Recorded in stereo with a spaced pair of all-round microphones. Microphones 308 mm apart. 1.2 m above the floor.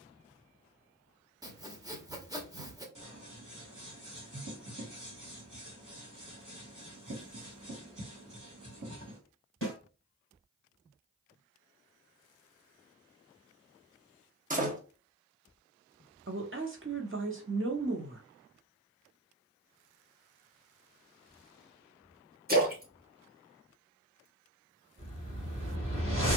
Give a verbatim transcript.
I will ask your advice no more.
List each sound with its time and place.
1.4 s sawing: 10° right (ahead or behind), 0.9 m
3.0 s scissors: 70° right (ahead or behind), 1.9 m
9.6 s a snare drum: 40° right (ahead or behind), 2.5 m
14.5 s a door slam: 25° right (ahead or behind), 0.7 m
16.3 s a woman speaking: 40° right (ahead or behind), 0.8 m
22.5 s a splash: 30° right (ahead or behind), 1.3 m
25.0 s a whoosh: 45° right (ahead or behind), 1.8 m